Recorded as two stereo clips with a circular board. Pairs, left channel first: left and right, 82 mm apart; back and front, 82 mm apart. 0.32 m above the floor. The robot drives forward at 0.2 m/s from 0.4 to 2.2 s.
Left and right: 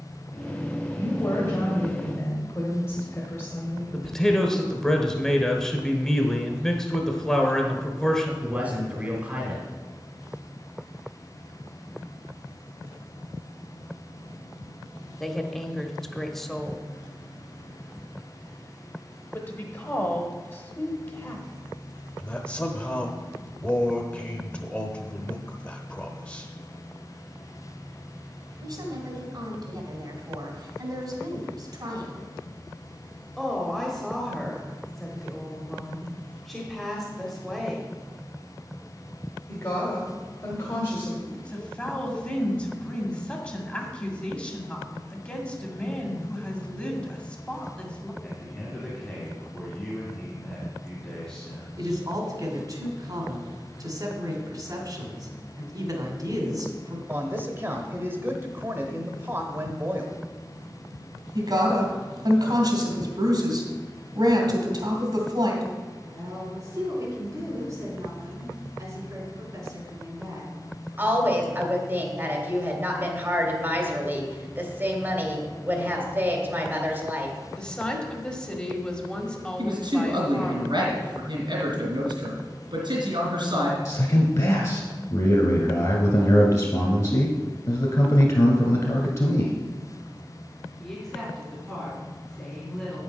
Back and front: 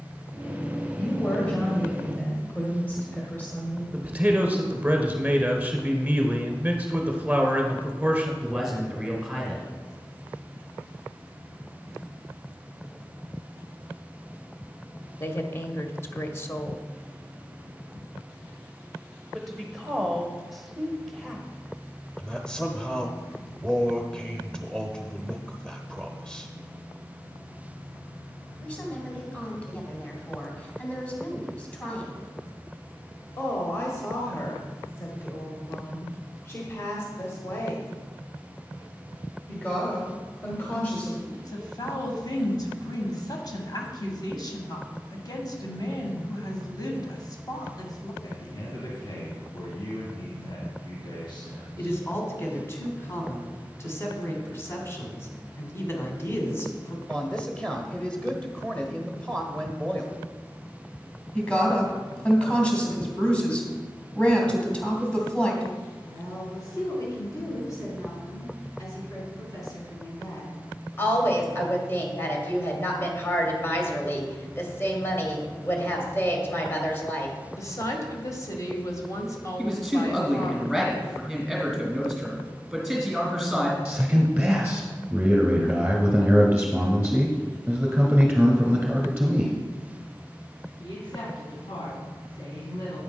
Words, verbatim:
You were John Mealy then, putting Missus Pepper's son. The potatoes that the bread is made of should be mealy and mixed with the flour in the proportion. It wasn't the real pie then. They had angered his great soul. But to be called a sweet cat. And that somehow war came to alter the look of that promise. We shall never get on together, therefore, and there is news trying. Oh, I saw her, said the old woman. She passed this way. Begone, unconscious of It's a foul thing to bring such an accusation up against a man who has lived a spotless life. At the end of the cake were you and he had a few days since. It is altogether too common to separate perceptions and even ideas from... On this account, it is good to corn it in the pot when boiling. He got up, unconscious of his bruises, ran to the top of the flight. Well, we'll see what we can do, said Malcolm, as he heard the professor coming back. Always, I would think that if you had not been hard and miserly, the same money would have saved my mother's life. The sight of the city was once always... He was too ugly and erratic for him ever to have noticed her, but Titty on her side... Second best, reiterated I with an air of despondency, as the company turned from the target to me. He accepted the part, saying little.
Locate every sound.
1.0 s a woman speaking: 115° left, 1.6 m; by 3.8 s 130° left, 1.7 m
3.9 s a man speaking: 20° left, 1.1 m
8.4 s a man speaking: 75° right, 1.5 m
15.2 s a woman speaking: 175° left, 0.9 m
19.3 s a woman speaking: 95° left, 1.1 m
22.2 s a man speaking: 120° left, 0.9 m
28.6 s a woman speaking: 110° right, 1.9 m
33.4 s a woman speaking: 175° left, 1.3 m
39.5 s a woman speaking: 125° left, 1.8 m
41.3 s a woman speaking: 165° left, 2 m
48.2 s a man speaking: 170° left, 2 m
51.8 s a man speaking: 120° right, 2 m
57.1 s a man speaking: 110° right, 1.1 m
61.4 s a woman speaking: 105° right, 2.5 m
66.0 s a woman speaking: 135° right, 4 m
71.0 s a woman speaking: 135° right, 1.8 m
77.6 s a woman speaking: 165° left, 1.8 m
79.6 s a man speaking: 90° right, 3.5 m
83.8 s a man speaking: 70° left, 1.3 m
90.8 s a woman speaking: 175° left, 2.5 m